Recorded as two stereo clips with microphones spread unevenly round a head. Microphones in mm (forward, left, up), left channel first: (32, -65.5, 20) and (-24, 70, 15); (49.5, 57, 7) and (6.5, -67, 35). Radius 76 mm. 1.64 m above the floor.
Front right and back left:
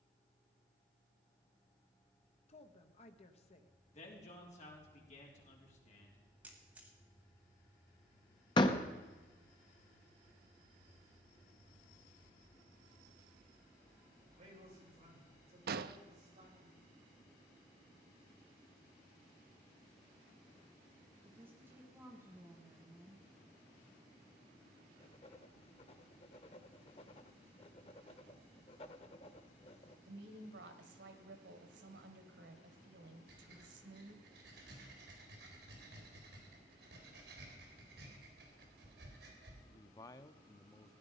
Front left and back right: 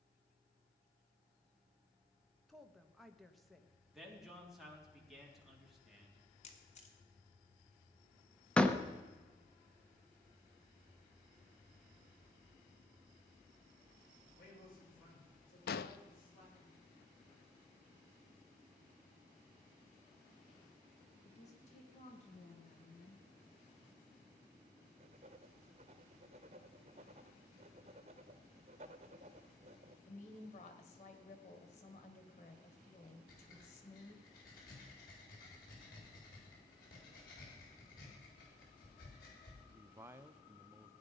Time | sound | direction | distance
2.5 | a woman speaking | 15° right | 1.2 m
3.9 | a man speaking | 20° right | 3.5 m
6.4 | a camera shutter | 30° left | 1.9 m
8.6 | a door slam | 20° right | 0.9 m
14.2 | a man speaking | 65° left | 6.5 m
15.7 | an explosion | 85° left | 0.6 m
21.2 | a woman speaking | 35° left | 1.5 m
25.0 | writing | 110° right | 0.9 m
30.1 | a woman speaking | 115° left | 1.9 m
33.3 | breathing | 95° left | 4 m
39.7 | a man speaking | 100° right | 0.5 m